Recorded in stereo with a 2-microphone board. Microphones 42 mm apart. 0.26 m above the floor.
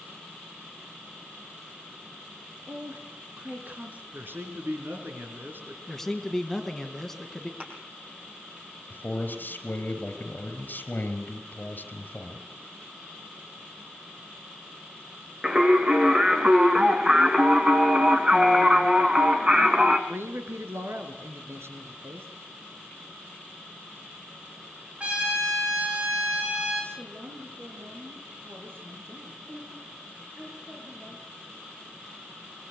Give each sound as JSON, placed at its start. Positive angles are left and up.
{"t": 2.7, "sound": "a woman speaking", "side_deg": -40, "distance_m": 3.5}
{"t": 4.1, "sound": "a man speaking", "side_deg": -50, "distance_m": 4.0}
{"t": 5.9, "sound": "a man speaking", "side_deg": 10, "distance_m": 2.0}
{"t": 7.6, "sound": "a thud", "side_deg": -35, "distance_m": 5.5}
{"t": 8.9, "sound": "a man speaking", "side_deg": 45, "distance_m": 4.0}
{"t": 15.4, "sound": "singing", "side_deg": -20, "distance_m": 2.0}
{"t": 20.1, "sound": "a man speaking", "side_deg": -75, "distance_m": 3.5}
{"t": 25.0, "sound": "a trumpet", "side_deg": -30, "distance_m": 10.0}
{"t": 26.9, "sound": "a woman speaking", "side_deg": -55, "distance_m": 6.5}
{"t": 29.5, "sound": "a woman speaking", "side_deg": -15, "distance_m": 6.5}